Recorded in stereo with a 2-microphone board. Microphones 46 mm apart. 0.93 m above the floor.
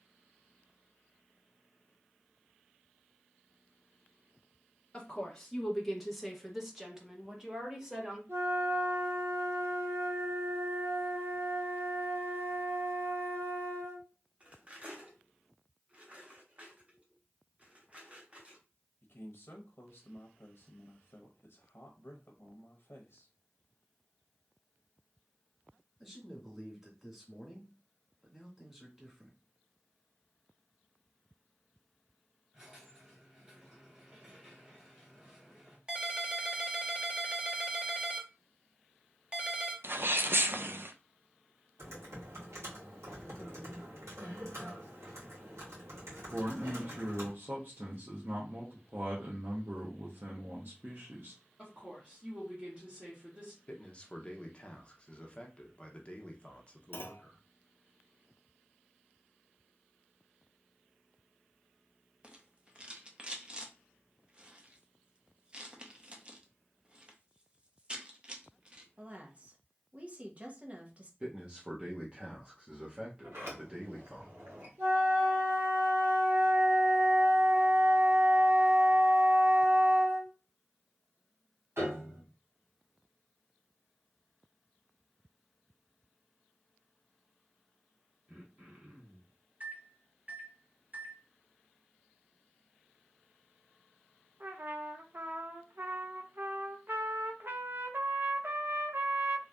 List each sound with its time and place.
4.9 s a woman speaking: 20° left (ahead or behind), 0.9 m; by 8.2 s 15° right (ahead or behind), 1.6 m
8.3 s a flute: 75° right (ahead or behind), 0.8 m
14.4 s cutlery clinking: 30° right (ahead or behind), 1.1 m
19.0 s a man speaking: 65° left (ahead or behind), 0.8 m
26.0 s a man speaking: 10° right (ahead or behind), 2 m
32.5 s a squeak: 20° right (ahead or behind), 2.0 m
35.9 s a ringtone: 20° right (ahead or behind), 0.9 m
39.8 s a sneeze: 55° right (ahead or behind), 0.5 m
41.8 s typing on a keyboard: 80° right, 2 m
46.3 s a man speaking: 55° right (ahead or behind), 1.0 m
51.6 s a woman speaking: 30° right (ahead or behind), 1.5 m
53.7 s a man speaking: 30° left (ahead or behind), 0.8 m
56.9 s a clunk: 55° left (ahead or behind), 0.5 m
62.2 s a rattle: 25° right (ahead or behind), 0.7 m
69.0 s a woman speaking: 30° right (ahead or behind), 1.0 m
71.2 s a man speaking: 20° right (ahead or behind), 0.9 m
73.2 s a sliding door: 75° right (ahead or behind), 1.3 m
74.8 s a flute: 65° right (ahead or behind), 1.6 m
81.8 s a piano: 75° right (ahead or behind), 2.5 m
88.3 s throat clearing: 30° right (ahead or behind), 1.4 m
89.6 s a microwave: 35° right (ahead or behind), 0.7 m
94.4 s a trumpet: 50° right (ahead or behind), 0.5 m